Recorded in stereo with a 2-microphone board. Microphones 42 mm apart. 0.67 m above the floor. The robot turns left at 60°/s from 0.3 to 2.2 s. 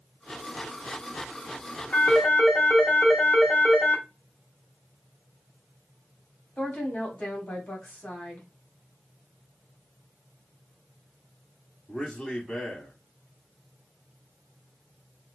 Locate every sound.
1.9 s a phone ringing: 40° left (ahead or behind), 1.6 m; by 4.0 s 25° left (ahead or behind), 1.6 m
6.6 s a woman speaking: 35° left (ahead or behind), 1.9 m
11.9 s a man speaking: 10° left (ahead or behind), 1.3 m